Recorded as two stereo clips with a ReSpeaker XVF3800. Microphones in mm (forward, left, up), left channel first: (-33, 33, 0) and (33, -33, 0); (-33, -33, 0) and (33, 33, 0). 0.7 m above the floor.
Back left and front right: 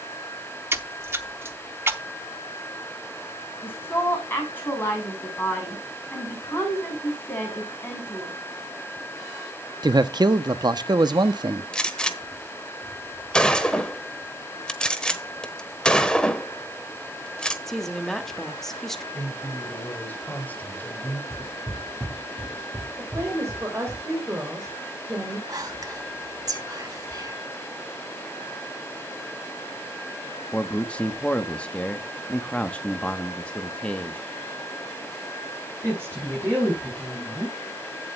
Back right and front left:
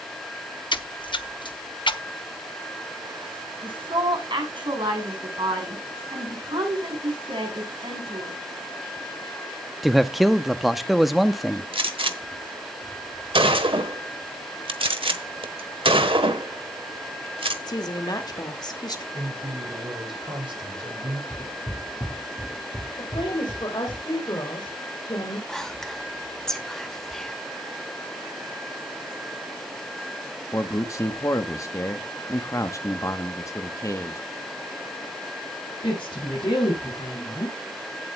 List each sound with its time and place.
0.7 s a splash: 110° right, 0.7 m
3.6 s a woman speaking: 70° left, 6.5 m
9.8 s a man speaking: 45° right, 0.6 m
11.7 s a gunshot: 55° left, 1.1 m
17.7 s a woman speaking: 140° right, 1.5 m
19.1 s a man speaking: 65° left, 3.5 m
21.3 s footsteps: 90° right, 3 m; by 24.0 s 125° right, 4 m
23.0 s a woman speaking: 105° right, 3 m
25.5 s whispering: 55° right, 1.5 m
30.5 s a man speaking: 155° right, 0.8 m
35.8 s a woman speaking: 110° right, 6 m